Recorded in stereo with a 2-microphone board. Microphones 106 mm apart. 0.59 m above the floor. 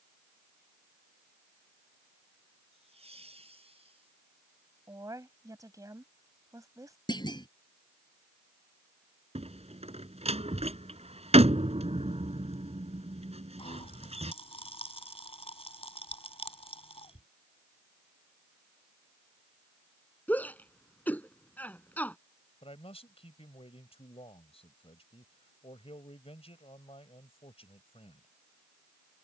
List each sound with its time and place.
2.7 s laughter: 75° right (ahead or behind); by 4.1 s 70° right (ahead or behind)
4.9 s a woman speaking: 35° right (ahead or behind)
7.1 s a clunk: 45° left (ahead or behind)
9.3 s a door slam: 85° right
13.6 s a pop: 70° left (ahead or behind)
20.3 s a shout: 15° left (ahead or behind)
22.6 s a man speaking: 70° left (ahead or behind)